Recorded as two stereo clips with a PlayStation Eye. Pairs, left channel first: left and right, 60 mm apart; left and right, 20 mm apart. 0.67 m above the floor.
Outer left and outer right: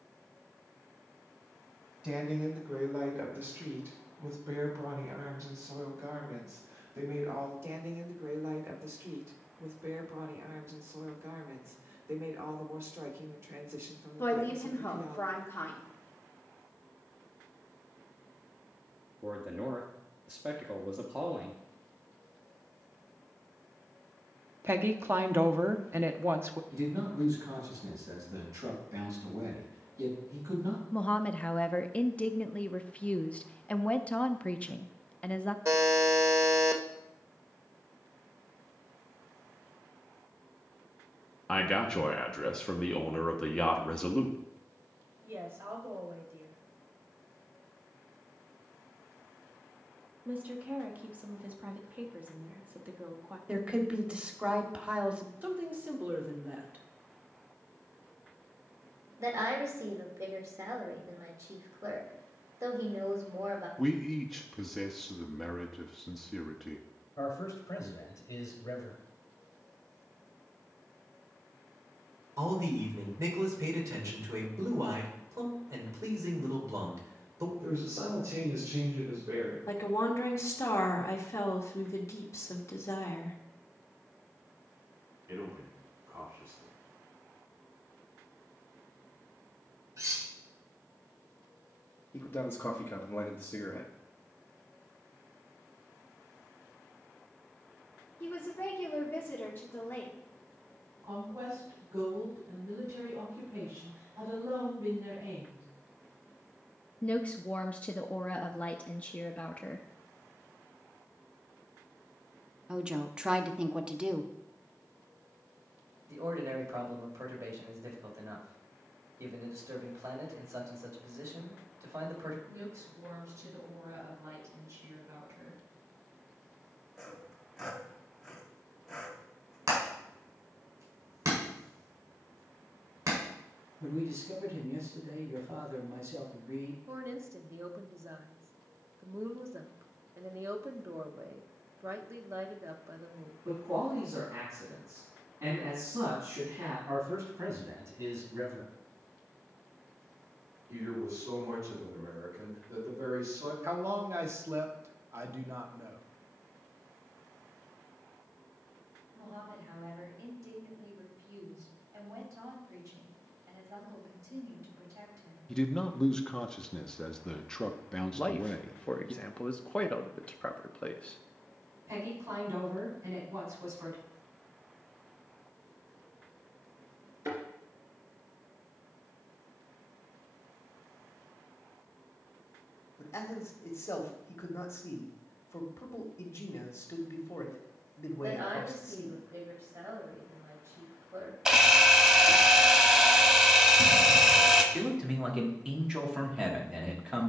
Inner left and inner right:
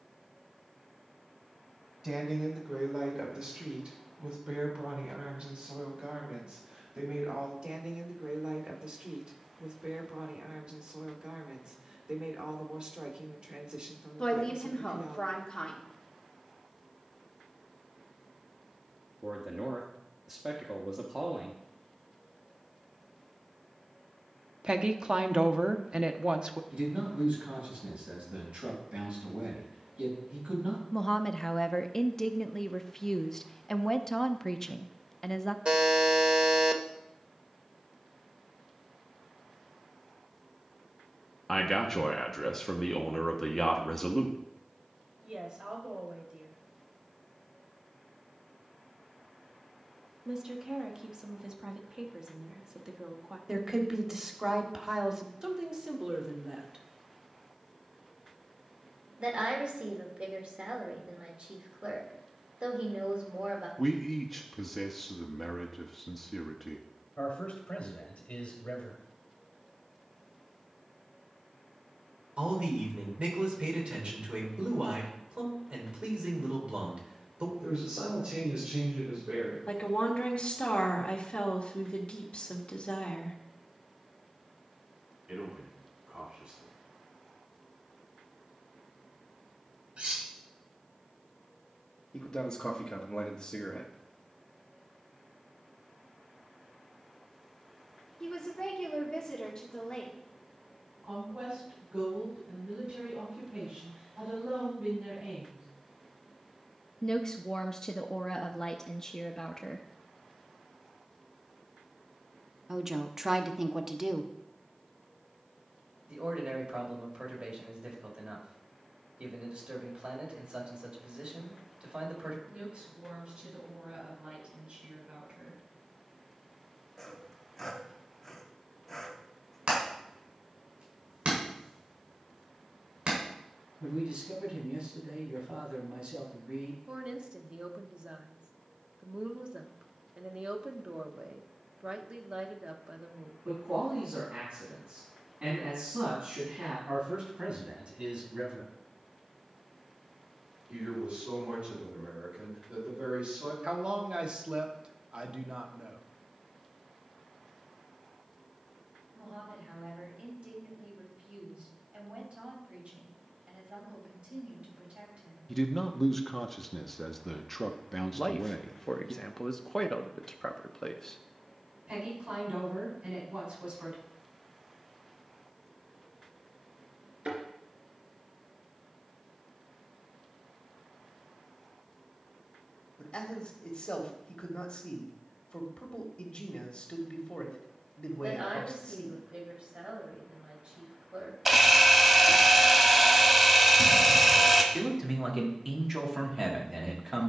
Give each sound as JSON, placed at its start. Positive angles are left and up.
{"t": 2.0, "sound": "a woman speaking", "side_deg": -15, "distance_m": 3.0}
{"t": 7.6, "sound": "a woman speaking", "side_deg": -55, "distance_m": 1.9}
{"t": 14.2, "sound": "a woman speaking", "side_deg": 45, "distance_m": 1.6}
{"t": 19.2, "sound": "a man speaking", "side_deg": -30, "distance_m": 0.9}
{"t": 24.6, "sound": "a woman speaking", "side_deg": -45, "distance_m": 0.7}
{"t": 26.7, "sound": "a man speaking", "side_deg": -75, "distance_m": 4.0}
{"t": 30.9, "sound": "a woman speaking", "side_deg": 20, "distance_m": 0.5}
{"t": 35.6, "sound": "a buzzer", "side_deg": -55, "distance_m": 0.9}
{"t": 41.5, "sound": "a man speaking", "side_deg": 15, "distance_m": 0.8}
{"t": 45.2, "sound": "a woman speaking", "side_deg": -55, "distance_m": 2.5}
{"t": 50.2, "sound": "a woman speaking", "side_deg": -30, "distance_m": 1.1}
{"t": 53.5, "sound": "a woman speaking", "side_deg": -20, "distance_m": 1.3}
{"t": 55.4, "sound": "a woman speaking", "side_deg": -35, "distance_m": 1.7}
{"t": 59.2, "sound": "a woman speaking", "side_deg": -65, "distance_m": 2.0}
{"t": 63.8, "sound": "a man speaking", "side_deg": -5, "distance_m": 0.7}
{"t": 67.2, "sound": "a man speaking", "side_deg": 75, "distance_m": 2.0}
{"t": 72.4, "sound": "a man speaking", "side_deg": -65, "distance_m": 2.5}
{"t": 77.6, "sound": "a man speaking", "side_deg": -65, "distance_m": 3.5}
{"t": 79.7, "sound": "a woman speaking", "side_deg": 60, "distance_m": 1.4}
{"t": 85.3, "sound": "a man speaking", "side_deg": -75, "distance_m": 3.5}
{"t": 90.0, "sound": "cutlery clinking", "side_deg": -60, "distance_m": 2.0}
{"t": 92.1, "sound": "a man speaking", "side_deg": 35, "distance_m": 1.1}
{"t": 98.2, "sound": "a woman speaking", "side_deg": 40, "distance_m": 1.6}
{"t": 101.0, "sound": "a woman speaking", "side_deg": -75, "distance_m": 4.5}
{"t": 107.0, "sound": "a woman speaking", "side_deg": 25, "distance_m": 0.6}
{"t": 112.7, "sound": "a woman speaking", "side_deg": -15, "distance_m": 0.7}
{"t": 116.1, "sound": "a man speaking", "side_deg": -70, "distance_m": 2.0}
{"t": 122.5, "sound": "a woman speaking", "side_deg": -65, "distance_m": 5.0}
{"t": 127.0, "sound": "sawing", "side_deg": 0, "distance_m": 2.5}
{"t": 129.7, "sound": "hammering", "side_deg": -75, "distance_m": 5.0}
{"t": 133.8, "sound": "a man speaking", "side_deg": -60, "distance_m": 4.0}
{"t": 136.9, "sound": "a woman speaking", "side_deg": -50, "distance_m": 0.9}
{"t": 143.4, "sound": "a man speaking", "side_deg": -85, "distance_m": 5.0}
{"t": 146.9, "sound": "a man speaking", "side_deg": -65, "distance_m": 4.0}
{"t": 150.7, "sound": "a man speaking", "side_deg": -80, "distance_m": 5.0}
{"t": 153.6, "sound": "a man speaking", "side_deg": -50, "distance_m": 1.0}
{"t": 159.2, "sound": "a woman speaking", "side_deg": -70, "distance_m": 3.5}
{"t": 165.5, "sound": "a man speaking", "side_deg": 10, "distance_m": 0.7}
{"t": 168.1, "sound": "a man speaking", "side_deg": 20, "distance_m": 0.5}
{"t": 171.9, "sound": "a woman speaking", "side_deg": -75, "distance_m": 5.0}
{"t": 177.2, "sound": "a thud", "side_deg": -65, "distance_m": 3.0}
{"t": 183.0, "sound": "a man speaking", "side_deg": 55, "distance_m": 1.7}
{"t": 188.2, "sound": "a woman speaking", "side_deg": -60, "distance_m": 3.5}
{"t": 191.4, "sound": "a camera shutter", "side_deg": -15, "distance_m": 1.4}
{"t": 194.7, "sound": "a man speaking", "side_deg": -15, "distance_m": 1.7}